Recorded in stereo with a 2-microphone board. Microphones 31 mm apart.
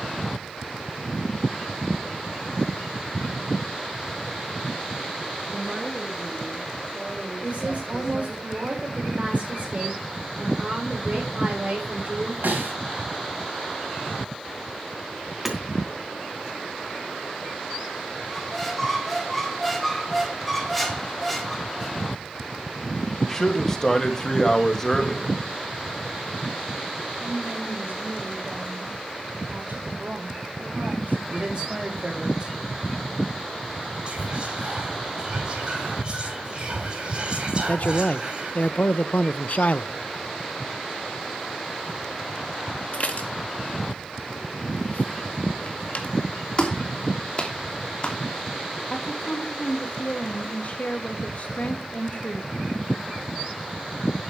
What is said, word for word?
This is almost north of the Damascus Gate and on the Great Highway from Jerusalem. Should have started three hours earlier. It inspired parents. That's your right. They are part of the plunder from Shiloh. I could comprehend the feeling and share with its strength and truth.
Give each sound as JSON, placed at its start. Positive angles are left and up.
{"t": 5.5, "sound": "a woman speaking", "side_deg": -10, "distance_m": 2.0}
{"t": 7.4, "sound": "a woman speaking", "side_deg": -50, "distance_m": 6.0}
{"t": 12.4, "sound": "a snare drum", "side_deg": -80, "distance_m": 7.5}
{"t": 15.4, "sound": "hammering", "side_deg": -5, "distance_m": 3.0}
{"t": 18.3, "sound": "a squeak", "side_deg": 5, "distance_m": 3.5}
{"t": 23.2, "sound": "a man speaking", "side_deg": 20, "distance_m": 2.5}
{"t": 27.2, "sound": "a woman speaking", "side_deg": -65, "distance_m": 3.5}
{"t": 31.3, "sound": "a man speaking", "side_deg": -35, "distance_m": 3.5}
{"t": 34.1, "sound": "whispering", "side_deg": -35, "distance_m": 5.5}
{"t": 37.7, "sound": "a man speaking", "side_deg": 55, "distance_m": 0.6}
{"t": 42.9, "sound": "dishes clattering", "side_deg": 55, "distance_m": 1.8}
{"t": 46.6, "sound": "a clap", "side_deg": 30, "distance_m": 3.0}
{"t": 48.9, "sound": "a woman speaking", "side_deg": 50, "distance_m": 2.5}